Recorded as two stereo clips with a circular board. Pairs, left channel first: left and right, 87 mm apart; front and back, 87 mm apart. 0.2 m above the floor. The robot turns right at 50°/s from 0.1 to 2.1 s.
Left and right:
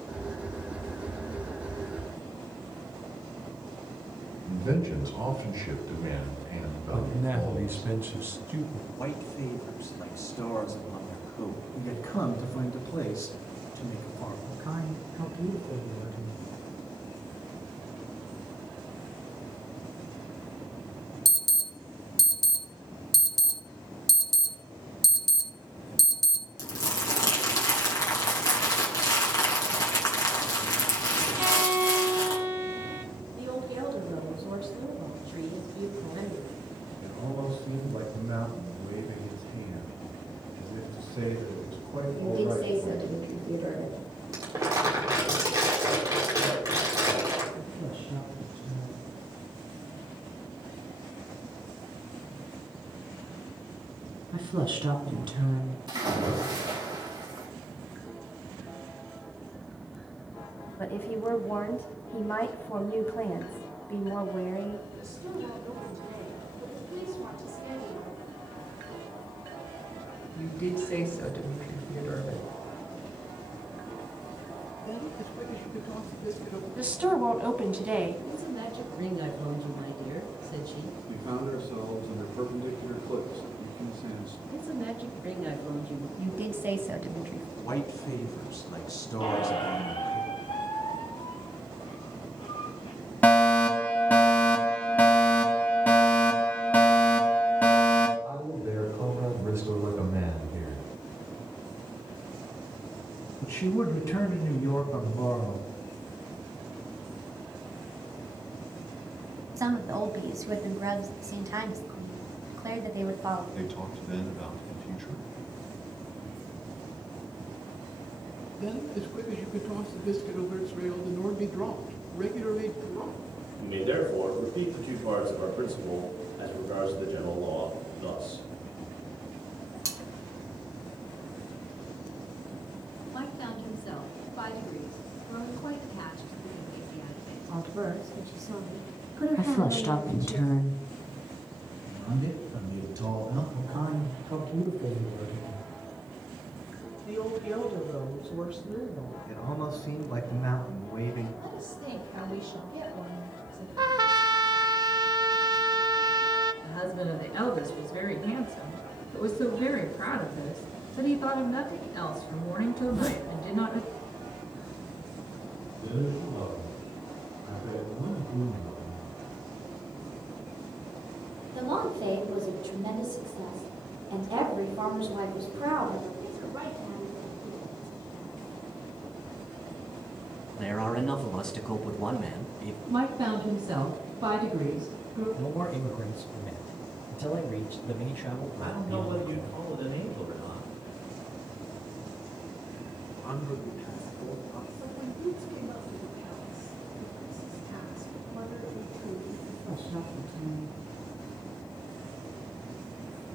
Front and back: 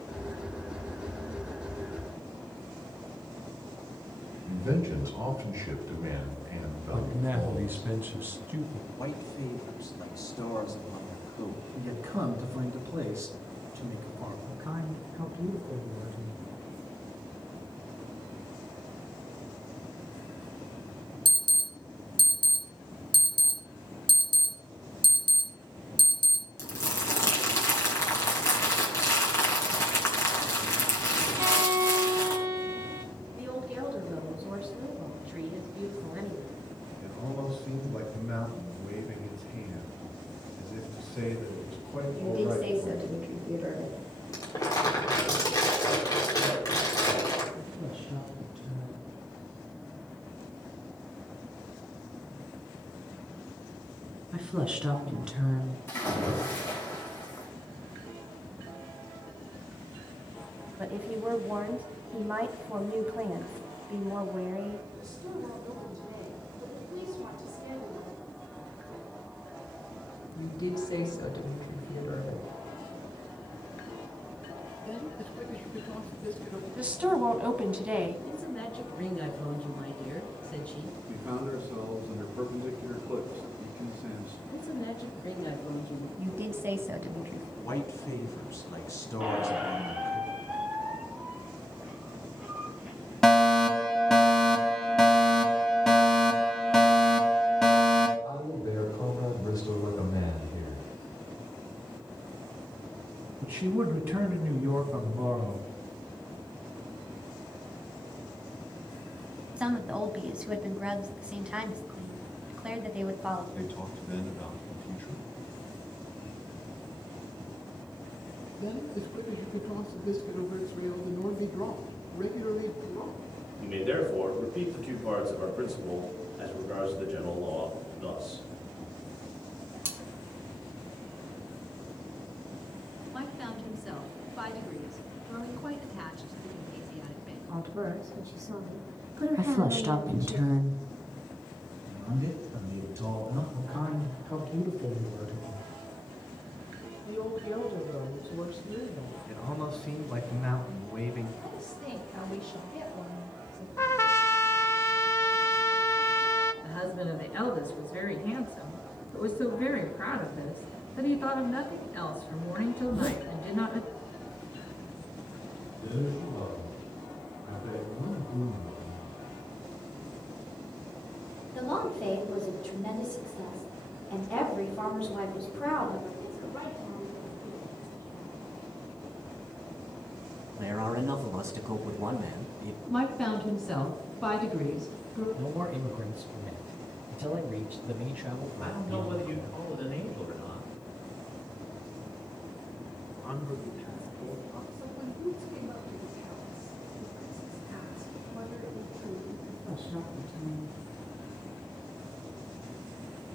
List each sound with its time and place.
4.5 s a man speaking: 130° right, 4 m
6.9 s a man speaking: 135° right, 1.4 m
8.9 s a man speaking: 40° left, 3.5 m
11.7 s a man speaking: 130° left, 3 m
14.4 s a man speaking: 130° right, 3 m
21.2 s an alarm: 175° left, 2.5 m
26.6 s crumpling: 50° left, 2.5 m
31.4 s a violin: 140° right, 1.0 m
33.4 s a woman speaking: 105° right, 3 m
37.0 s a man speaking: 85° right, 5 m
42.1 s a woman speaking: 105° right, 5.5 m
44.3 s crumpling: 50° right, 4.5 m
47.6 s a woman speaking: 95° right, 2.5 m
54.3 s a woman speaking: 100° right, 2.5 m
55.9 s a splash: 60° right, 5.5 m
60.8 s a woman speaking: 125° left, 1.4 m
65.0 s a woman speaking: 130° right, 3.5 m
70.3 s a woman speaking: 25° left, 3.5 m
74.8 s a man speaking: 60° left, 1.7 m
76.8 s a woman speaking: 135° right, 1.4 m
78.3 s a woman speaking: 70° right, 2.5 m
81.1 s a man speaking: 105° right, 4.5 m
84.5 s a woman speaking: 25° right, 3.5 m
86.2 s a woman speaking: 140° right, 1.2 m
87.6 s a man speaking: 50° left, 2.5 m
89.2 s a squeak: 105° left, 1.2 m
93.2 s a fire alarm: 75° left, 2 m
98.2 s a man speaking: 40° right, 4.5 m
103.4 s a man speaking: 125° left, 2 m
109.6 s a woman speaking: 110° right, 1.4 m
113.5 s a man speaking: 15° left, 1.7 m
118.6 s a man speaking: 5° right, 2 m
123.6 s a man speaking: 95° right, 5 m
129.8 s cutlery clinking: 125° right, 1.0 m
133.1 s a woman speaking: 90° left, 2.5 m
137.5 s a woman speaking: 135° right, 1.9 m
139.4 s a woman speaking: 135° left, 1.4 m
141.8 s a man speaking: 130° right, 4 m
143.5 s a man speaking: 90° right, 5 m
147.1 s a woman speaking: 20° right, 2.5 m
149.3 s a man speaking: 80° left, 2 m
151.4 s a woman speaking: 80° right, 5 m
153.8 s a trumpet: 55° right, 0.6 m
156.6 s a woman speaking: 65° left, 3.5 m
162.8 s a zipper: 5° right, 2.5 m
165.8 s a man speaking: 50° right, 5.5 m
171.5 s a woman speaking: 75° right, 6 m
176.2 s a woman speaking: 55° right, 4.5 m
180.6 s a man speaking: 165° left, 2.0 m
182.9 s a woman speaking: 80° right, 1.8 m
185.4 s a man speaking: 130° left, 1.2 m
188.6 s a man speaking: 70° right, 4 m
193.2 s a man speaking: 55° left, 1.8 m
194.7 s a woman speaking: 105° right, 4 m
199.5 s a woman speaking: 70° right, 2.5 m